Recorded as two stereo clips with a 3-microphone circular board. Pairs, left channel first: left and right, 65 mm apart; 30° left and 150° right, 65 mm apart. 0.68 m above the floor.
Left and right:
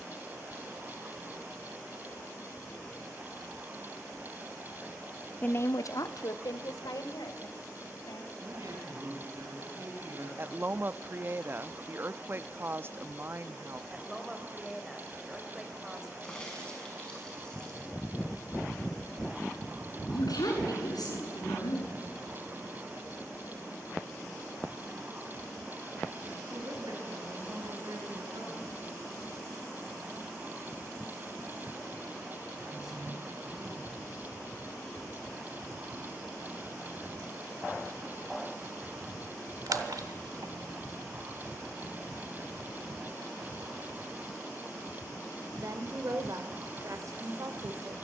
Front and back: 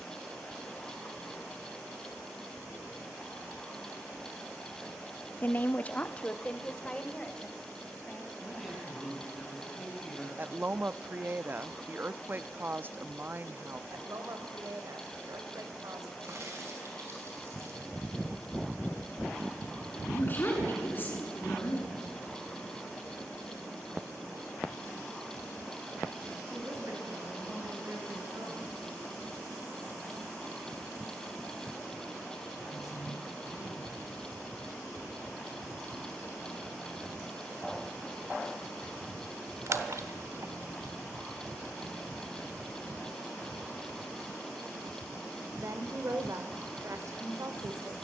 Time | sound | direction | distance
5.4 | a woman speaking | 45° left | 0.5 m
8.4 | a man speaking | 60° right | 6 m
10.4 | a woman speaking | 115° right | 0.6 m
13.9 | a woman speaking | 170° right | 3.5 m
16.2 | a crack | 165° left | 6 m
20.1 | a woman speaking | 85° left | 7.5 m
26.5 | a woman speaking | 105° right | 8.5 m
32.7 | a woman speaking | 5° right | 5.5 m
39.7 | a splash | 115° right | 1.2 m
45.6 | a woman speaking | 120° right | 2 m